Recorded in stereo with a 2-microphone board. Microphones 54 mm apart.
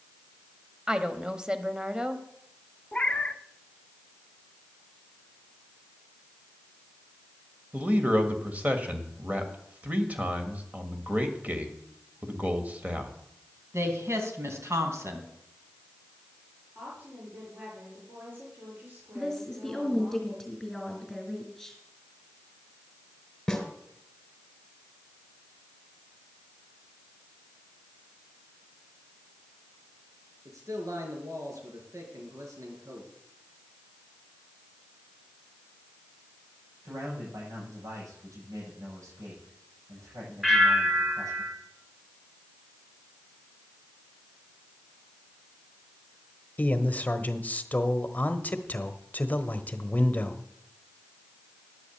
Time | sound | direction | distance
0.9 | a woman speaking | 15° right (ahead or behind) | 1.2 m
2.9 | a cat meowing | 20° left (ahead or behind) | 0.7 m
7.7 | a man speaking | 30° right (ahead or behind) | 1.6 m
13.7 | a woman speaking | 60° right (ahead or behind) | 2.5 m
16.8 | a woman speaking | 35° right (ahead or behind) | 6.5 m
19.1 | a woman speaking | 5° left (ahead or behind) | 4 m
23.5 | a snare drum | 5° left (ahead or behind) | 3 m
30.4 | a man speaking | 75° right (ahead or behind) | 4.5 m
36.8 | a man speaking | 85° right | 9.5 m
40.4 | a bell | 10° right (ahead or behind) | 4.5 m
46.6 | a man speaking | 30° left (ahead or behind) | 0.9 m